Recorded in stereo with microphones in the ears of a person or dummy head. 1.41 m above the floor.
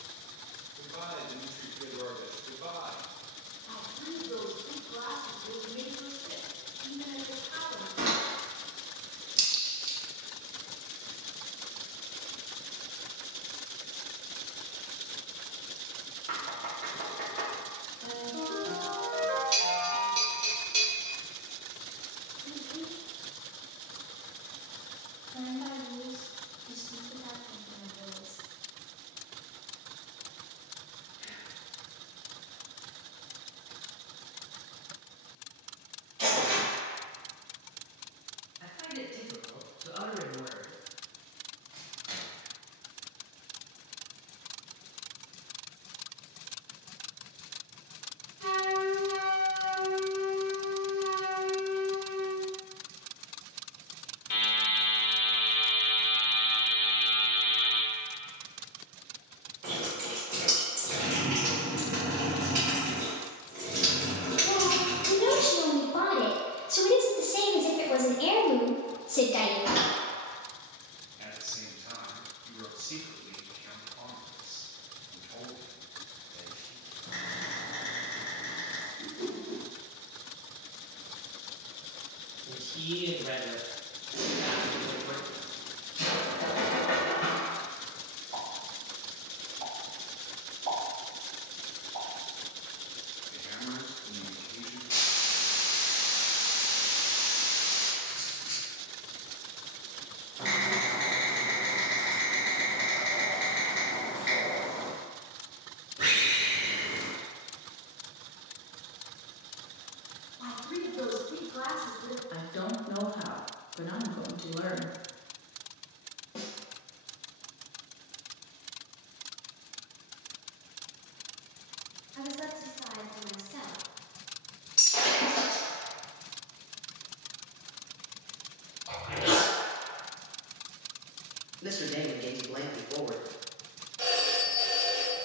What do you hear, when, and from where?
0.8 s a man speaking: 50° right (ahead or behind), 0.9 m
3.6 s a woman speaking: 65° right (ahead or behind), 1.2 m
8.0 s a door slam: 40° right (ahead or behind), 0.9 m
9.4 s a crack: 50° right (ahead or behind), 0.9 m
16.3 s knocking: 35° right (ahead or behind), 0.8 m
18.0 s a ringtone: 45° right (ahead or behind), 0.9 m
19.5 s a bell: 30° right (ahead or behind), 1.0 m
22.4 s a child speaking: 55° right (ahead or behind), 1.4 m
25.3 s a woman speaking: 5° left (ahead or behind), 0.7 m
31.2 s whispering: 60° left (ahead or behind), 1.2 m
36.2 s tearing paper: 30° right (ahead or behind), 0.9 m
38.6 s a man speaking: 60° right (ahead or behind), 1.2 m
41.7 s a microwave: 25° right (ahead or behind), 0.5 m
48.4 s a flute: 70° right (ahead or behind), 0.7 m
54.3 s a buzzer: 45° left (ahead or behind), 0.6 m
59.6 s dripping: 35° right (ahead or behind), 1.3 m
64.5 s a woman speaking: 35° left (ahead or behind), 0.5 m
69.7 s a door slam: 55° right (ahead or behind), 0.9 m
71.2 s a man speaking: 30° right (ahead or behind), 0.8 m
77.0 s typing on a keyboard: 85° left, 0.9 m
79.0 s a whoosh: 60° right (ahead or behind), 1.4 m
82.5 s a man speaking: 90° right, 1.0 m
84.1 s an explosion: 60° right (ahead or behind), 0.6 m
86.0 s knocking: 45° left (ahead or behind), 0.8 m
88.3 s a pop: 65° right (ahead or behind), 1.2 m
93.3 s a man speaking: 75° left (ahead or behind), 0.6 m
94.9 s a hiss: 15° left (ahead or behind), 0.8 m
98.0 s writing: 10° left (ahead or behind), 0.7 m
100.4 s typing on a keyboard: 10° right (ahead or behind), 1.0 m
106.0 s a bird: 30° right (ahead or behind), 1.8 m
110.4 s a woman speaking: 55° left (ahead or behind), 0.8 m
112.3 s a woman speaking: 60° left (ahead or behind), 0.5 m
116.3 s a snare drum: 30° left (ahead or behind), 0.6 m
122.2 s a woman speaking: 55° right (ahead or behind), 0.6 m
124.8 s breaking glass: 20° left (ahead or behind), 0.6 m
128.9 s a zipper: 30° left (ahead or behind), 1.4 m
131.6 s a man speaking: 65° right (ahead or behind), 0.9 m
134.0 s a phone ringing: 15° right (ahead or behind), 0.6 m